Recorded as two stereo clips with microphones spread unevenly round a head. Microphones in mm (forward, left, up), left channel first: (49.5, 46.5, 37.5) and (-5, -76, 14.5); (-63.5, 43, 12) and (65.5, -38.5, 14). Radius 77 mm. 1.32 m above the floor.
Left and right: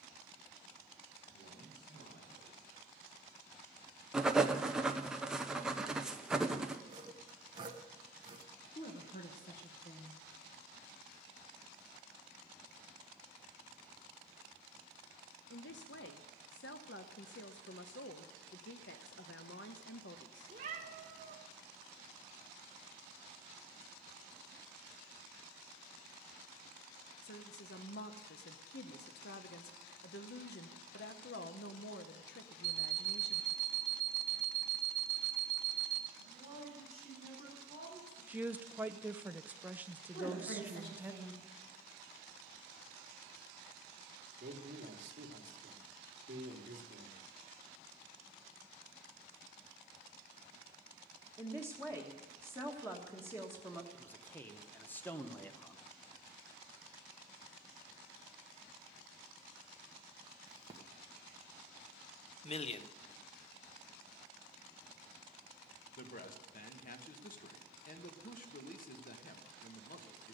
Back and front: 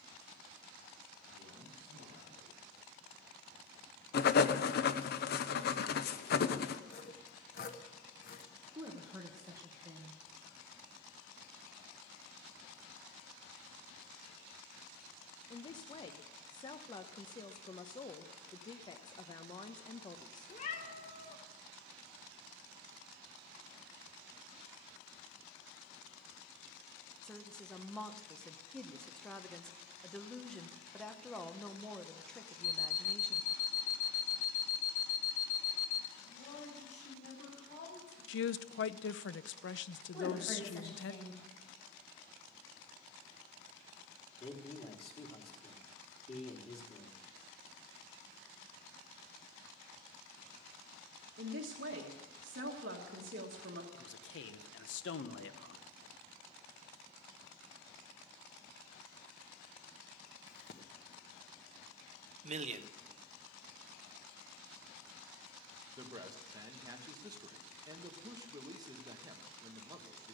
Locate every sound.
1.3 s a man speaking: 95° left, 8 m
4.1 s writing: 165° left, 0.9 m
6.9 s sawing: 175° right, 1.4 m
8.8 s a woman speaking: 40° left, 1.6 m
15.5 s a man speaking: 85° left, 0.7 m
20.5 s a cat meowing: 170° right, 1.7 m
27.2 s a woman speaking: 60° left, 1.2 m
32.6 s an alarm clock: 170° right, 1.1 m
36.2 s a man speaking: 100° left, 8.5 m
38.3 s a woman speaking: 165° left, 0.6 m
40.1 s a woman speaking: 75° left, 8 m
44.4 s a man speaking: 155° right, 3 m
51.4 s a man speaking: 5° right, 1.6 m
53.9 s a man speaking: 145° left, 1.0 m
60.5 s a crack: straight behind, 1.4 m
62.4 s a man speaking: 20° left, 0.7 m
66.0 s a man speaking: 35° left, 1.5 m